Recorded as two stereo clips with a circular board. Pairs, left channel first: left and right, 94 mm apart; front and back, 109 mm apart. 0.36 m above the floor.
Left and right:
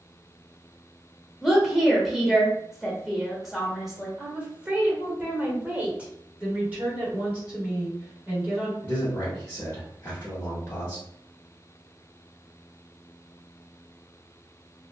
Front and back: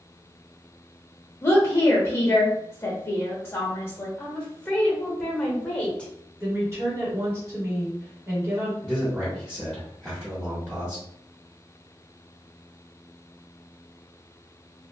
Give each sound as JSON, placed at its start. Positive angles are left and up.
{"t": 1.4, "sound": "a woman speaking", "azimuth_deg": -10, "distance_m": 0.9}
{"t": 4.2, "sound": "a woman speaking", "azimuth_deg": -55, "distance_m": 0.9}
{"t": 6.4, "sound": "a woman speaking", "azimuth_deg": -145, "distance_m": 1.5}
{"t": 8.8, "sound": "a man speaking", "azimuth_deg": 105, "distance_m": 1.1}